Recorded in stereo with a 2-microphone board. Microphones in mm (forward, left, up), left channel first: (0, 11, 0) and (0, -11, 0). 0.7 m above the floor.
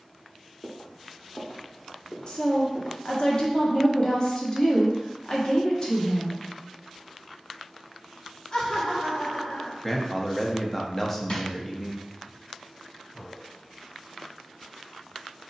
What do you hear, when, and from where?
0.6 s footsteps: 40° left (ahead or behind), 2 m; by 3.0 s 25° left (ahead or behind), 3 m
2.3 s a woman speaking: 40° left (ahead or behind), 1.7 m
8.5 s laughter: 40° left (ahead or behind), 1.8 m
9.8 s a man speaking: 10° left (ahead or behind), 1.0 m
11.3 s a drawer: 45° left (ahead or behind), 1.5 m